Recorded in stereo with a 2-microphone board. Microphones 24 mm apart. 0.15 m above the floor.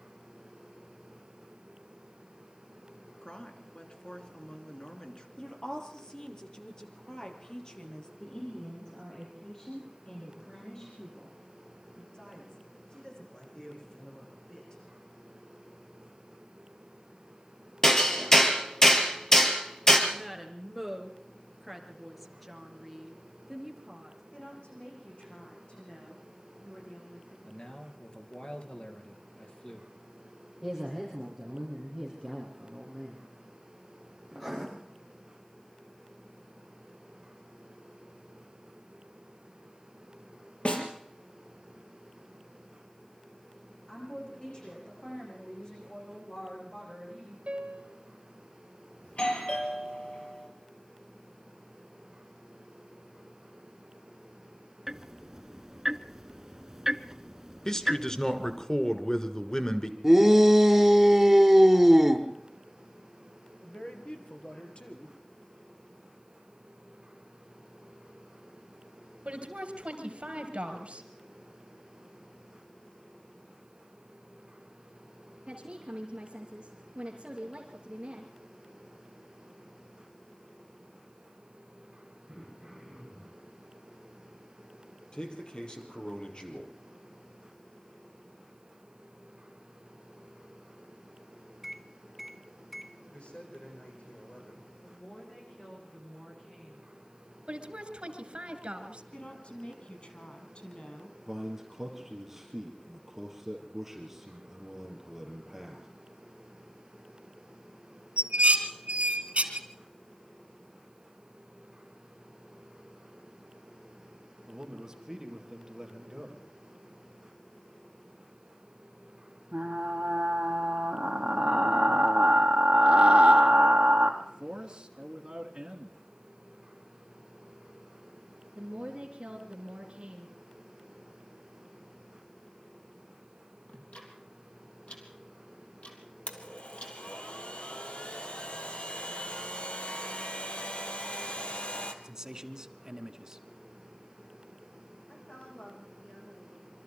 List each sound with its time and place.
3.2 s a woman speaking: 45° left (ahead or behind), 2 m
5.4 s a woman speaking: 35° left (ahead or behind), 3.5 m
8.2 s a woman speaking: 30° left (ahead or behind), 4.5 m
12.1 s a man speaking: 35° left (ahead or behind), 7.5 m
17.8 s hammering: 25° left (ahead or behind), 3 m
20.1 s a woman speaking: centre (ahead or behind), 3 m
24.3 s a woman speaking: 65° left (ahead or behind), 9 m
27.4 s a man speaking: 60° left (ahead or behind), 2.5 m
30.6 s a man speaking: 5° left (ahead or behind), 6 m
34.3 s writing: 15° left (ahead or behind), 8.5 m
40.6 s a snare drum: 65° left (ahead or behind), 4 m
43.9 s a woman speaking: 40° left (ahead or behind), 8.5 m
47.5 s a piano: 60° right (ahead or behind), 2 m
49.0 s a doorbell: 60° left (ahead or behind), 5 m
54.9 s ticking: 20° right (ahead or behind), 0.7 m
57.6 s a man speaking: 30° left (ahead or behind), 1.8 m
60.0 s a shout: 10° right (ahead or behind), 1.3 m
63.6 s a man speaking: 60° left (ahead or behind), 3 m
69.2 s a woman speaking: 65° right (ahead or behind), 3 m
75.5 s a woman speaking: 50° right (ahead or behind), 2.5 m
82.3 s throat clearing: 5° left (ahead or behind), 7 m
85.1 s a man speaking: 45° left (ahead or behind), 4.5 m
91.6 s a microwave: 5° left (ahead or behind), 1.1 m
93.1 s a man speaking: 75° left (ahead or behind), 6.5 m
94.8 s a woman speaking: 40° left (ahead or behind), 9.5 m
97.5 s a woman speaking: 55° right (ahead or behind), 2.5 m
99.1 s a woman speaking: 60° left (ahead or behind), 4.5 m
101.3 s a man speaking: 15° right (ahead or behind), 3.5 m
108.2 s dishes clattering: 70° right (ahead or behind), 2.5 m
114.5 s a man speaking: 25° right (ahead or behind), 4 m
119.5 s frying: 65° right (ahead or behind), 2.5 m
124.2 s a man speaking: 40° right (ahead or behind), 1.5 m
128.6 s a woman speaking: 45° right (ahead or behind), 2.5 m
133.7 s ticking: 75° left (ahead or behind), 3.5 m
136.3 s a blender: 65° left (ahead or behind), 1.8 m
142.0 s a man speaking: 25° right (ahead or behind), 1.3 m
145.1 s a woman speaking: 75° left (ahead or behind), 8 m